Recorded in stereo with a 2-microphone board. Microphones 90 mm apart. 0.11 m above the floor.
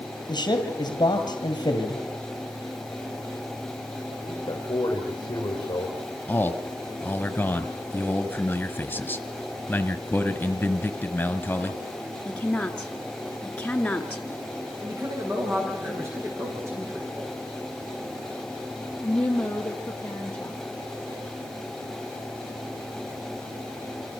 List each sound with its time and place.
0.3 s a man speaking: 50° left (ahead or behind), 2.5 m
4.3 s a man speaking: 50° left (ahead or behind), 4.5 m
6.3 s a man speaking: 20° left (ahead or behind), 1.2 m
12.2 s a woman speaking: 10° left (ahead or behind), 1.6 m
14.8 s a woman speaking: 35° right (ahead or behind), 7 m
19.0 s a woman speaking: 10° left (ahead or behind), 4 m